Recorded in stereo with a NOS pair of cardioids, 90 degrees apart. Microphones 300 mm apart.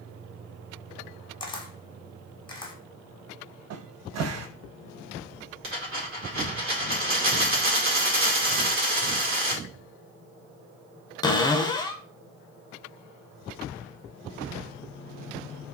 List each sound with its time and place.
1.4 s a camera shutter: 15° left, 0.8 m
3.7 s a cupboard door: 60° right, 0.6 m
5.6 s a dropped coin: 45° right, 1.8 m
11.2 s a cupboard door: 15° left, 0.6 m